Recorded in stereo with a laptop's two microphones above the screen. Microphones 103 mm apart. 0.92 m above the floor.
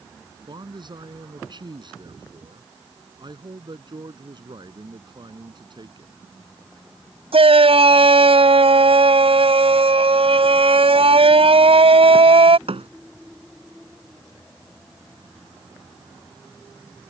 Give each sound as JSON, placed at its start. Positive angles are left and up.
{"t": 0.5, "sound": "a man speaking", "side_deg": -50}
{"t": 7.3, "sound": "a shout", "side_deg": -70}
{"t": 12.7, "sound": "a thud", "side_deg": -70}